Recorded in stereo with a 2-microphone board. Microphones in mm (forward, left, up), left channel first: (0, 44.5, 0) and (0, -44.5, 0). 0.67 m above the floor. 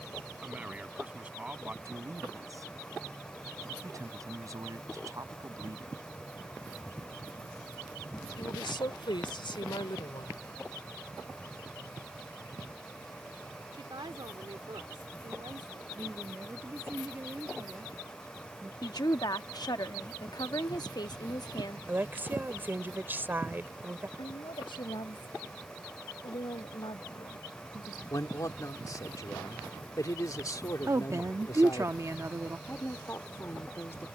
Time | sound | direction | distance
0.4 | a man speaking | 15° right (ahead or behind) | ?
1.9 | a man speaking | 40° right (ahead or behind) | ?
8.4 | a woman speaking | 65° left (ahead or behind) | ?
13.7 | a woman speaking | 55° right (ahead or behind) | ?
15.9 | a woman speaking | 25° right (ahead or behind) | ?
18.8 | a woman speaking | 50° left (ahead or behind) | ?
21.9 | a woman speaking | 25° right (ahead or behind) | ?
24.2 | a woman speaking | 70° left (ahead or behind) | ?
28.1 | a man speaking | 40° left (ahead or behind) | ?
30.9 | a woman speaking | 35° right (ahead or behind) | ?
32.7 | a woman speaking | 30° left (ahead or behind) | ?